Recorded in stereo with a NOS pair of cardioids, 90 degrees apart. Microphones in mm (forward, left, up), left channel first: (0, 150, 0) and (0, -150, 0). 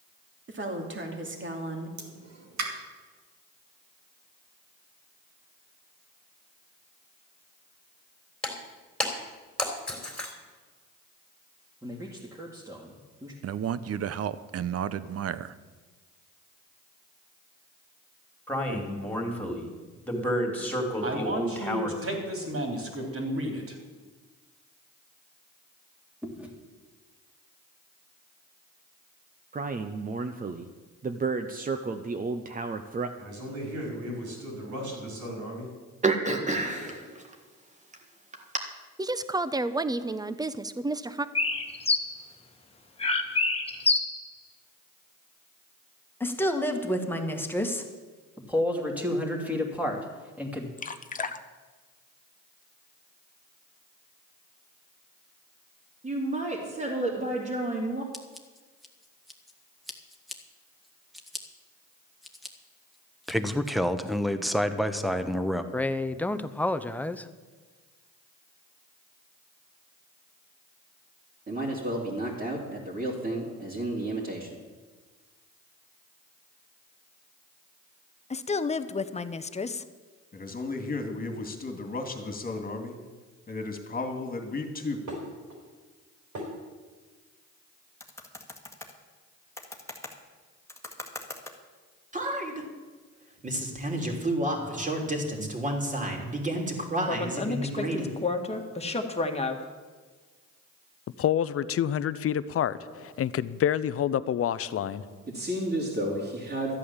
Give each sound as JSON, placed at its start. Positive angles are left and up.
{"t": 0.5, "sound": "a woman speaking", "azimuth_deg": -40, "distance_m": 2.5}
{"t": 2.0, "sound": "a pop", "azimuth_deg": -60, "distance_m": 2.5}
{"t": 8.4, "sound": "breaking glass", "azimuth_deg": 5, "distance_m": 3.5}
{"t": 11.8, "sound": "a man speaking", "azimuth_deg": -10, "distance_m": 2.0}
{"t": 13.4, "sound": "a man speaking", "azimuth_deg": -55, "distance_m": 0.7}
{"t": 18.5, "sound": "a man speaking", "azimuth_deg": 5, "distance_m": 3.5}
{"t": 21.0, "sound": "a man speaking", "azimuth_deg": -45, "distance_m": 4.0}
{"t": 26.2, "sound": "chewing", "azimuth_deg": -5, "distance_m": 2.0}
{"t": 29.5, "sound": "a man speaking", "azimuth_deg": -30, "distance_m": 0.7}
{"t": 33.2, "sound": "a man speaking", "azimuth_deg": -70, "distance_m": 5.0}
{"t": 36.0, "sound": "throat clearing", "azimuth_deg": -25, "distance_m": 1.8}
{"t": 39.0, "sound": "a woman speaking", "azimuth_deg": -10, "distance_m": 0.7}
{"t": 41.4, "sound": "a bird", "azimuth_deg": 20, "distance_m": 1.5}
{"t": 46.2, "sound": "a woman speaking", "azimuth_deg": 5, "distance_m": 1.7}
{"t": 48.4, "sound": "a man speaking", "azimuth_deg": -5, "distance_m": 2.5}
{"t": 50.8, "sound": "dripping", "azimuth_deg": 25, "distance_m": 0.8}
{"t": 56.0, "sound": "a woman speaking", "azimuth_deg": -25, "distance_m": 3.0}
{"t": 58.1, "sound": "scissors", "azimuth_deg": 0, "distance_m": 1.5}
{"t": 63.3, "sound": "a man speaking", "azimuth_deg": 0, "distance_m": 1.0}
{"t": 65.7, "sound": "a man speaking", "azimuth_deg": 5, "distance_m": 0.7}
{"t": 71.5, "sound": "a man speaking", "azimuth_deg": -35, "distance_m": 3.0}
{"t": 78.3, "sound": "a woman speaking", "azimuth_deg": 20, "distance_m": 0.8}
{"t": 80.3, "sound": "a man speaking", "azimuth_deg": 30, "distance_m": 2.0}
{"t": 85.1, "sound": "dishes clattering", "azimuth_deg": -65, "distance_m": 4.5}
{"t": 88.0, "sound": "typing on a keyboard", "azimuth_deg": 10, "distance_m": 1.7}
{"t": 92.1, "sound": "a man speaking", "azimuth_deg": -25, "distance_m": 3.0}
{"t": 97.1, "sound": "a woman speaking", "azimuth_deg": 20, "distance_m": 1.7}
{"t": 101.1, "sound": "a man speaking", "azimuth_deg": 50, "distance_m": 0.6}
{"t": 105.3, "sound": "a man speaking", "azimuth_deg": -35, "distance_m": 3.0}